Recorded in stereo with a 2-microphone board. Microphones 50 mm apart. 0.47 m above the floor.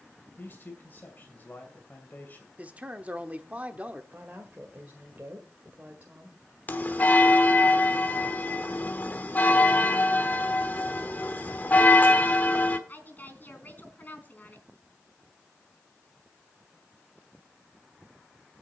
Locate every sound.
0.4 s a man speaking: 40° left (ahead or behind), 2.5 m
2.6 s a man speaking: 30° right (ahead or behind), 1.1 m
4.1 s a woman speaking: 35° right (ahead or behind), 1.9 m
6.7 s a bell: 35° left (ahead or behind), 1.2 m
12.9 s a woman speaking: 35° left (ahead or behind), 4.5 m